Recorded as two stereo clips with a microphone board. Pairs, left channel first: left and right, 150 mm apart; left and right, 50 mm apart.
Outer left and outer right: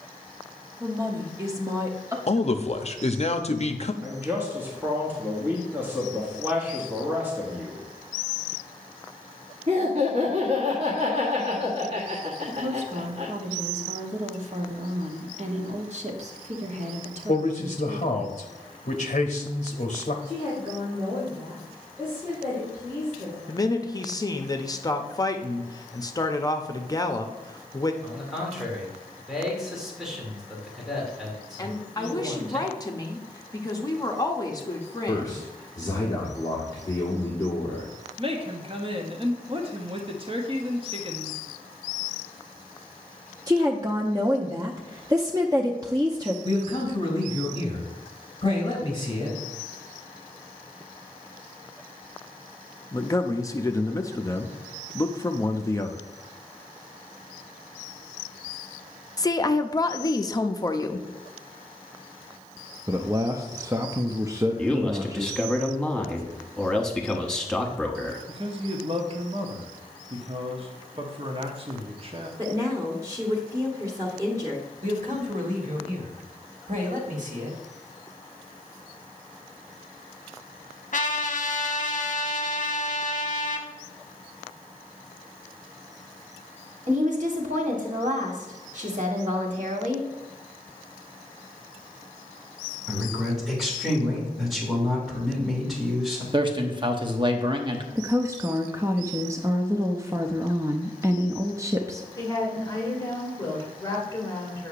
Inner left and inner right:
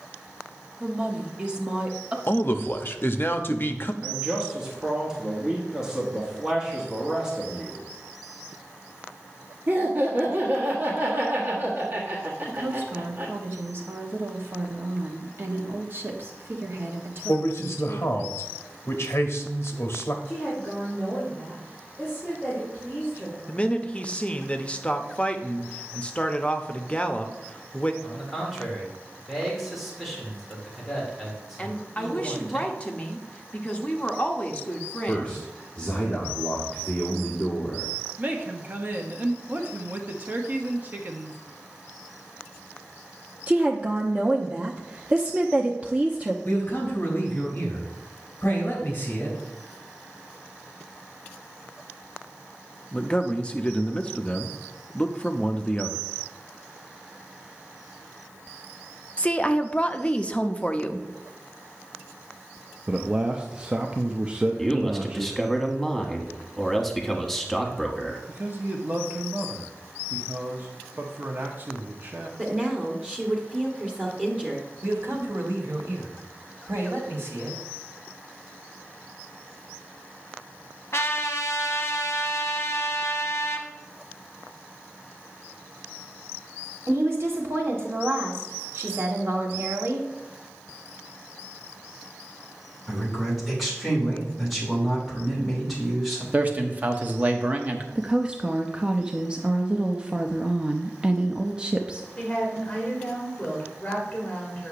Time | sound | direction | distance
0.8 | a woman speaking | 20° right (ahead or behind) | 1.1 m
2.3 | a man speaking | 45° left (ahead or behind) | 0.6 m
4.0 | a man speaking | 15° right (ahead or behind) | 1.4 m
9.7 | laughter | 45° right (ahead or behind) | 1.5 m
12.5 | a woman speaking | 50° right (ahead or behind) | 1.3 m
17.3 | a man speaking | 50° left (ahead or behind) | 1.0 m
20.2 | a woman speaking | 15° right (ahead or behind) | 3.5 m
23.5 | a man speaking | 25° left (ahead or behind) | 0.7 m
28.0 | a man speaking | centre (ahead or behind) | 1.8 m
31.6 | a woman speaking | 25° left (ahead or behind) | 1.0 m
35.1 | a man speaking | 25° left (ahead or behind) | 1.3 m
38.2 | a woman speaking | 40° right (ahead or behind) | 1.0 m
43.5 | a woman speaking | 25° right (ahead or behind) | 0.6 m
46.5 | a man speaking | 35° left (ahead or behind) | 3 m
52.9 | a man speaking | 20° left (ahead or behind) | 0.6 m
59.2 | a woman speaking | 25° left (ahead or behind) | 0.5 m
62.9 | a man speaking | 20° right (ahead or behind) | 0.5 m
64.6 | a man speaking | 5° left (ahead or behind) | 1.2 m
68.3 | a man speaking | 40° right (ahead or behind) | 1.1 m
72.4 | a woman speaking | 20° right (ahead or behind) | 1.3 m
74.8 | a man speaking | 60° right (ahead or behind) | 1.9 m
80.9 | a trumpet | 55° left (ahead or behind) | 0.9 m
86.9 | a woman speaking | 55° right (ahead or behind) | 1.7 m
92.9 | a man speaking | centre (ahead or behind) | 2.5 m
96.3 | a man speaking | 30° right (ahead or behind) | 0.9 m
98.0 | a woman speaking | 20° right (ahead or behind) | 0.5 m
102.2 | a woman speaking | 25° left (ahead or behind) | 2 m